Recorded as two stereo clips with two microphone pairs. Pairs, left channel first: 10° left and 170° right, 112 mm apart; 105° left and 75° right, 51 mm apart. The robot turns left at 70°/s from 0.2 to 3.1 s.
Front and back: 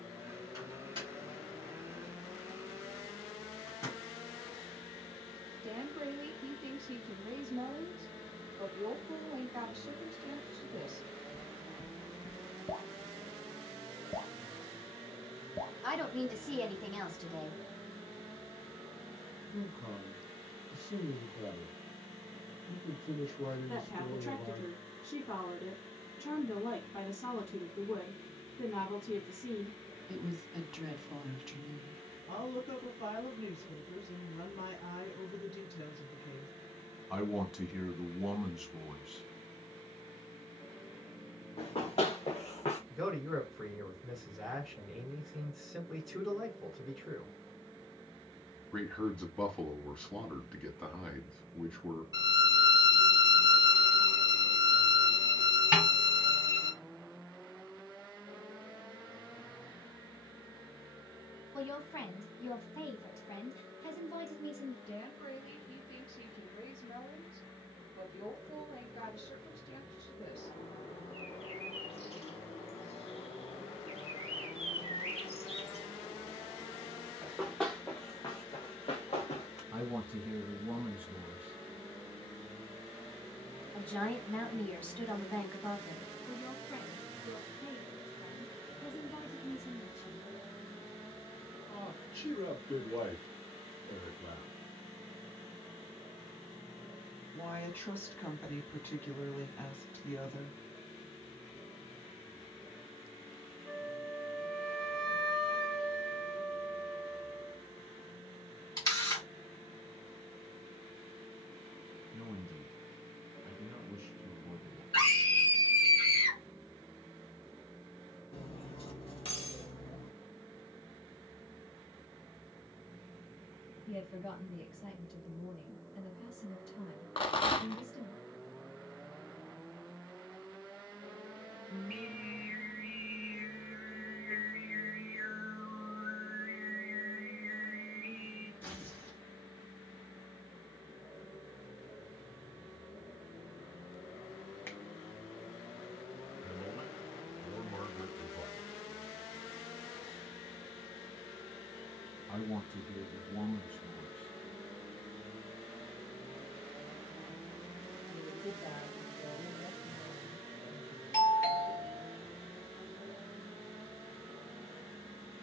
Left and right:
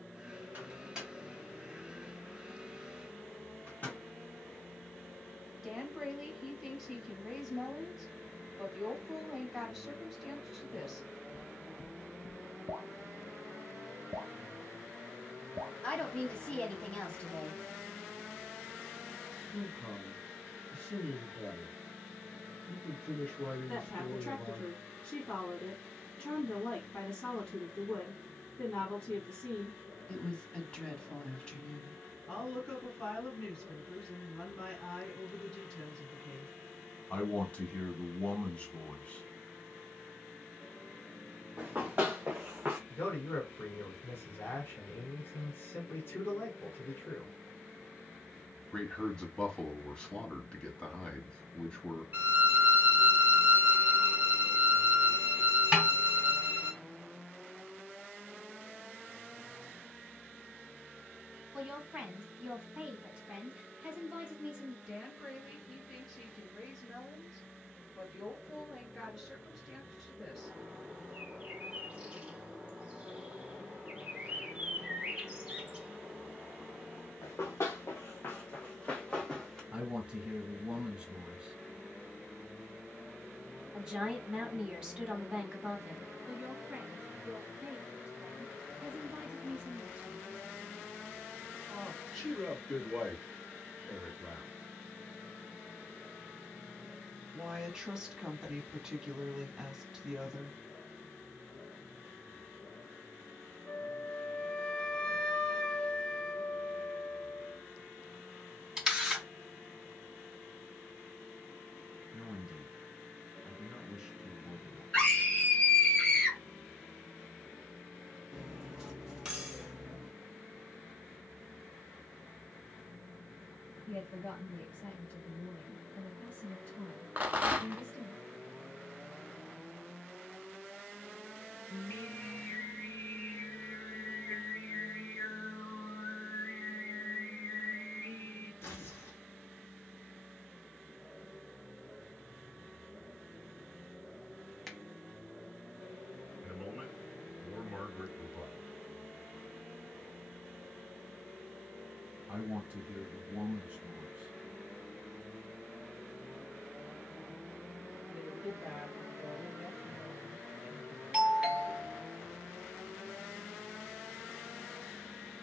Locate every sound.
0.5 s a microwave: 115° right, 1.8 m; by 4.0 s 65° left, 1.8 m
5.6 s a woman speaking: 150° right, 1.1 m
11.3 s footsteps: 40° left, 0.6 m; by 12.4 s 80° left, 1.0 m
12.7 s dripping: 50° right, 0.7 m
15.8 s a woman speaking: 85° left, 1.1 m
19.5 s a man speaking: 55° left, 1.9 m
23.7 s a woman speaking: 50° left, 1.8 m
30.0 s a woman speaking: 110° left, 1.0 m
32.3 s a woman speaking: 35° left, 2.5 m
37.1 s a man speaking: 105° left, 1.1 m
41.6 s running footsteps: 10° right, 1.9 m; by 42.8 s 15° right, 0.9 m
42.9 s a man speaking: 100° left, 1.7 m
48.7 s a man speaking: 75° left, 1.0 m
52.1 s a violin: 120° right, 0.6 m
55.7 s a snare drum: 120° right, 1.6 m
61.5 s a woman speaking: 20° right, 1.8 m
64.9 s a woman speaking: 15° left, 2.5 m
70.3 s a bird: 5° right, 1.2 m
77.2 s running footsteps: 115° left, 1.5 m; by 79.6 s 25° left, 2 m
79.7 s a man speaking: 115° right, 1.6 m
83.7 s a woman speaking: 35° right, 1.1 m
86.3 s a woman speaking: 40° right, 1.5 m
91.7 s a man speaking: 25° left, 2.5 m
97.3 s a woman speaking: 20° right, 1.1 m
103.7 s a flute: 80° left, 0.9 m
108.8 s a camera shutter: straight ahead, 2.0 m
112.1 s a man speaking: 140° right, 1.6 m
114.9 s a scream: 40° left, 2.5 m
118.3 s cutlery clinking: straight ahead, 1.2 m
123.9 s a woman speaking: 90° left, 1.4 m
127.2 s a rattle: 20° right, 0.6 m
131.7 s singing: 105° left, 0.9 m
138.6 s tearing paper: 80° left, 1.3 m
144.7 s a finger snap: 35° left, 0.8 m
146.4 s a man speaking: 35° left, 2.5 m
152.3 s a man speaking: 55° right, 1.2 m
158.1 s a woman speaking: 15° right, 1.8 m
161.1 s a doorbell: 25° right, 2.5 m